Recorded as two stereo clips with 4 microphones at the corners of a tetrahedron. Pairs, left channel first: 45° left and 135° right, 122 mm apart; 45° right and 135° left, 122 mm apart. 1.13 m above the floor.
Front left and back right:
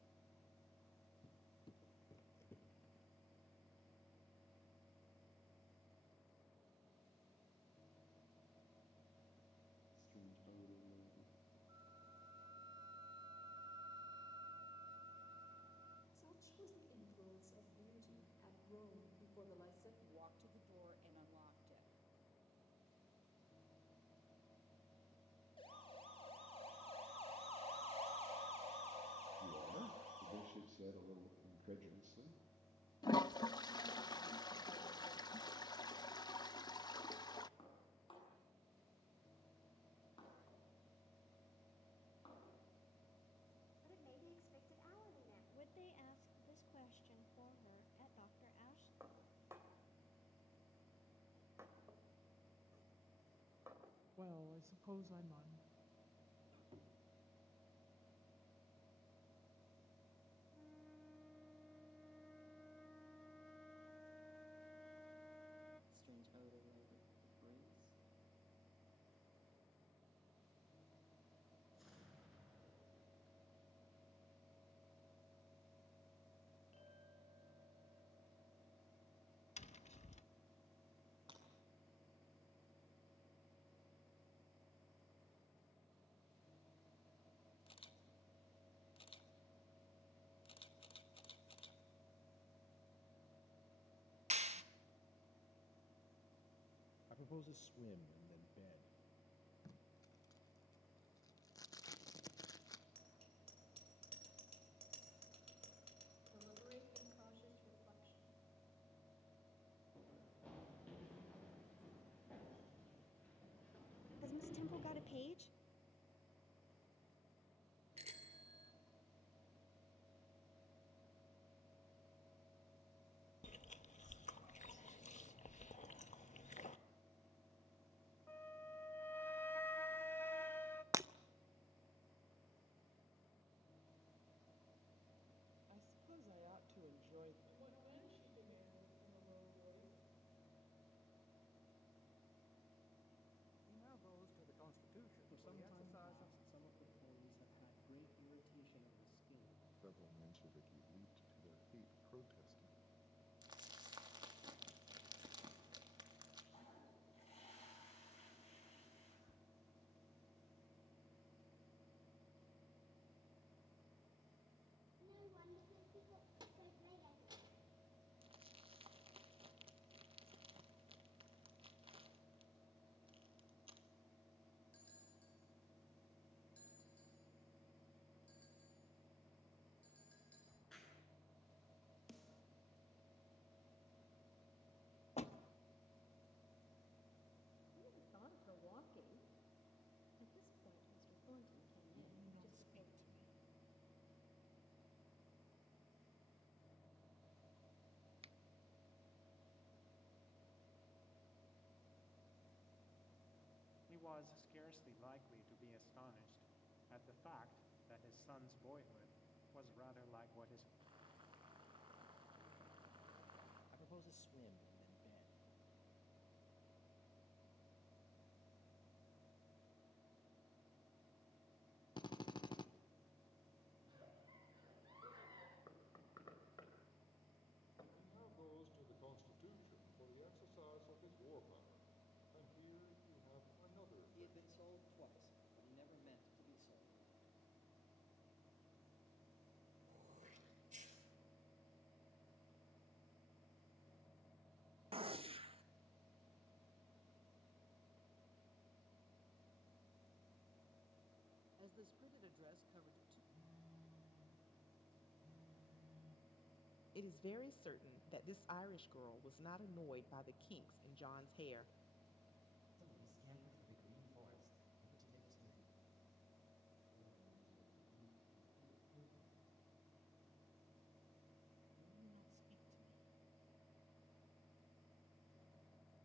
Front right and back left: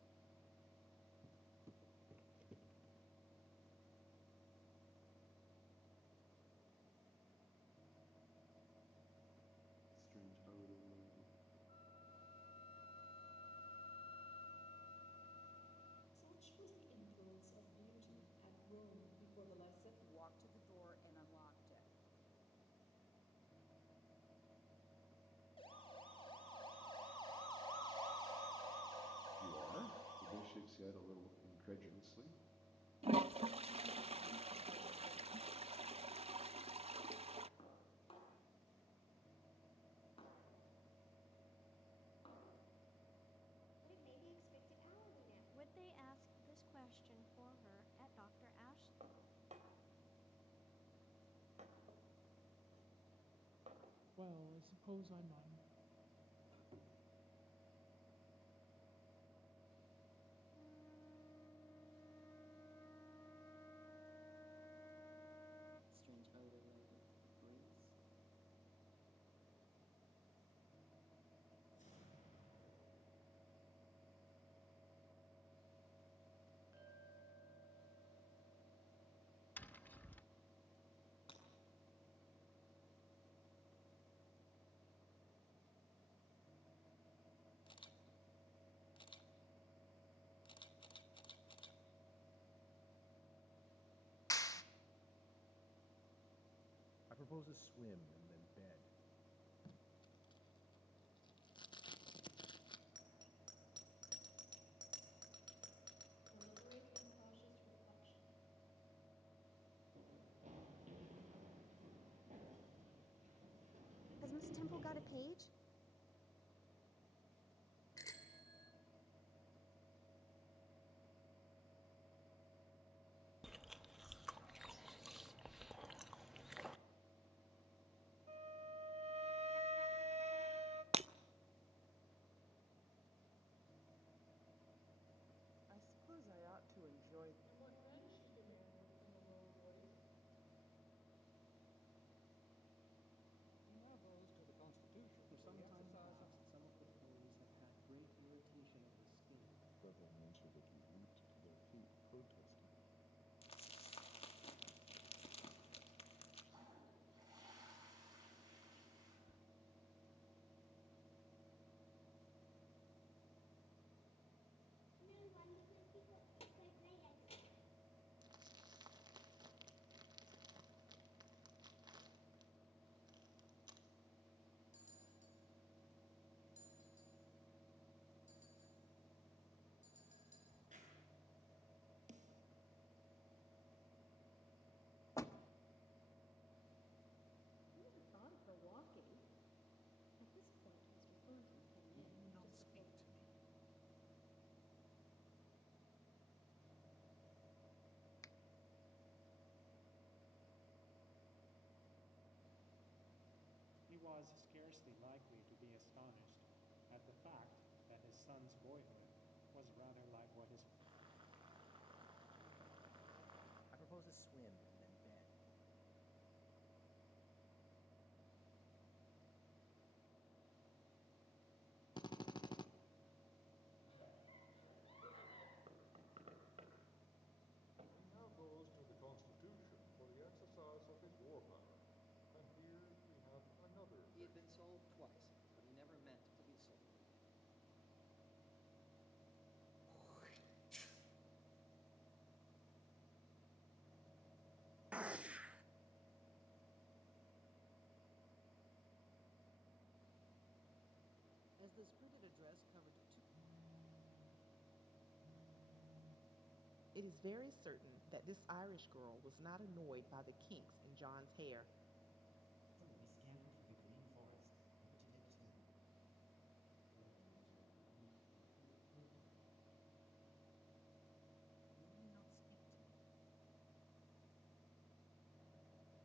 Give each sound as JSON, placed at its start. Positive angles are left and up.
{"t": 1.2, "sound": "footsteps", "azimuth_deg": 75, "distance_m": 1.9}
{"t": 9.9, "sound": "a man speaking", "azimuth_deg": 45, "distance_m": 2.5}
{"t": 11.7, "sound": "a flute", "azimuth_deg": -85, "distance_m": 0.7}
{"t": 16.1, "sound": "a woman speaking", "azimuth_deg": -20, "distance_m": 5.0}
{"t": 20.0, "sound": "a woman speaking", "azimuth_deg": -110, "distance_m": 1.9}
{"t": 25.6, "sound": "a siren", "azimuth_deg": 0, "distance_m": 4.5}
{"t": 29.4, "sound": "a man speaking", "azimuth_deg": -135, "distance_m": 2.5}
{"t": 33.0, "sound": "a toilet flushing", "azimuth_deg": 100, "distance_m": 0.6}
{"t": 37.6, "sound": "dishes clattering", "azimuth_deg": -5, "distance_m": 8.5}
{"t": 43.8, "sound": "a woman speaking", "azimuth_deg": -25, "distance_m": 4.5}
{"t": 45.5, "sound": "a woman speaking", "azimuth_deg": 40, "distance_m": 1.0}
{"t": 49.0, "sound": "dishes clattering", "azimuth_deg": 155, "distance_m": 3.0}
{"t": 54.2, "sound": "a woman speaking", "azimuth_deg": 160, "distance_m": 0.9}
{"t": 56.5, "sound": "a squeak", "azimuth_deg": 180, "distance_m": 1.4}
{"t": 60.5, "sound": "a flute", "azimuth_deg": -35, "distance_m": 0.7}
{"t": 65.9, "sound": "a man speaking", "azimuth_deg": 175, "distance_m": 2.5}
{"t": 71.8, "sound": "an explosion", "azimuth_deg": -45, "distance_m": 8.5}
{"t": 76.7, "sound": "a clink", "azimuth_deg": 70, "distance_m": 9.0}
{"t": 79.6, "sound": "tapping", "azimuth_deg": 30, "distance_m": 0.8}
{"t": 81.3, "sound": "breaking glass", "azimuth_deg": -85, "distance_m": 6.0}
{"t": 87.7, "sound": "a camera shutter", "azimuth_deg": 0, "distance_m": 1.5}
{"t": 94.3, "sound": "a clap", "azimuth_deg": -110, "distance_m": 0.9}
{"t": 97.1, "sound": "a man speaking", "azimuth_deg": 30, "distance_m": 0.7}
{"t": 99.7, "sound": "tape being pulled", "azimuth_deg": -10, "distance_m": 0.9}
{"t": 103.0, "sound": "a bicycle bell", "azimuth_deg": -170, "distance_m": 3.5}
{"t": 106.3, "sound": "a woman speaking", "azimuth_deg": -60, "distance_m": 6.0}
{"t": 110.0, "sound": "running footsteps", "azimuth_deg": 120, "distance_m": 8.5}
{"t": 114.2, "sound": "a woman speaking", "azimuth_deg": 15, "distance_m": 0.5}
{"t": 118.0, "sound": "a bicycle bell", "azimuth_deg": -105, "distance_m": 2.5}
{"t": 123.4, "sound": "chewing", "azimuth_deg": 45, "distance_m": 1.0}
{"t": 128.3, "sound": "a flute", "azimuth_deg": 115, "distance_m": 1.1}
{"t": 130.9, "sound": "breaking glass", "azimuth_deg": 165, "distance_m": 0.5}
{"t": 135.7, "sound": "a woman speaking", "azimuth_deg": -160, "distance_m": 1.3}
{"t": 137.5, "sound": "a woman speaking", "azimuth_deg": -95, "distance_m": 7.0}
{"t": 143.7, "sound": "a man speaking", "azimuth_deg": -25, "distance_m": 1.0}
{"t": 145.3, "sound": "a man speaking", "azimuth_deg": 90, "distance_m": 2.5}
{"t": 149.8, "sound": "a man speaking", "azimuth_deg": -50, "distance_m": 1.4}
{"t": 153.4, "sound": "crumpling", "azimuth_deg": -80, "distance_m": 2.5}
{"t": 156.5, "sound": "a toilet flushing", "azimuth_deg": 80, "distance_m": 9.0}
{"t": 159.3, "sound": "a thud", "azimuth_deg": -95, "distance_m": 4.0}
{"t": 164.9, "sound": "a child speaking", "azimuth_deg": -80, "distance_m": 2.5}
{"t": 168.2, "sound": "crumpling", "azimuth_deg": -175, "distance_m": 1.5}
{"t": 174.7, "sound": "a bell", "azimuth_deg": -35, "distance_m": 8.0}
{"t": 180.5, "sound": "a crack", "azimuth_deg": 130, "distance_m": 9.0}
{"t": 182.1, "sound": "a snare drum", "azimuth_deg": 135, "distance_m": 1.6}
{"t": 185.2, "sound": "a door slam", "azimuth_deg": 20, "distance_m": 1.1}
{"t": 187.8, "sound": "a woman speaking", "azimuth_deg": 0, "distance_m": 2.5}
{"t": 191.9, "sound": "a man speaking", "azimuth_deg": -135, "distance_m": 3.0}
{"t": 198.2, "sound": "a finger snap", "azimuth_deg": -105, "distance_m": 0.5}
{"t": 203.9, "sound": "a man speaking", "azimuth_deg": 125, "distance_m": 1.9}
{"t": 210.8, "sound": "boiling", "azimuth_deg": 180, "distance_m": 3.5}
{"t": 213.7, "sound": "a man speaking", "azimuth_deg": 25, "distance_m": 0.9}
{"t": 222.0, "sound": "a drill", "azimuth_deg": 0, "distance_m": 1.0}
{"t": 223.8, "sound": "a giggle", "azimuth_deg": -85, "distance_m": 4.0}
{"t": 225.7, "sound": "knocking", "azimuth_deg": 100, "distance_m": 4.0}
{"t": 228.0, "sound": "a man speaking", "azimuth_deg": 10, "distance_m": 3.0}
{"t": 234.1, "sound": "a man speaking", "azimuth_deg": 40, "distance_m": 2.5}
{"t": 239.9, "sound": "throat clearing", "azimuth_deg": -130, "distance_m": 5.5}
{"t": 244.9, "sound": "a gunshot", "azimuth_deg": -150, "distance_m": 0.6}
{"t": 251.6, "sound": "a man speaking", "azimuth_deg": 180, "distance_m": 0.9}
{"t": 253.3, "sound": "a phone buzzing", "azimuth_deg": 145, "distance_m": 9.5}
{"t": 256.9, "sound": "a woman speaking", "azimuth_deg": 90, "distance_m": 0.7}
{"t": 262.8, "sound": "a man speaking", "azimuth_deg": 165, "distance_m": 7.5}
{"t": 266.9, "sound": "a man speaking", "azimuth_deg": 15, "distance_m": 8.5}
{"t": 271.8, "sound": "a man speaking", "azimuth_deg": -115, "distance_m": 1.9}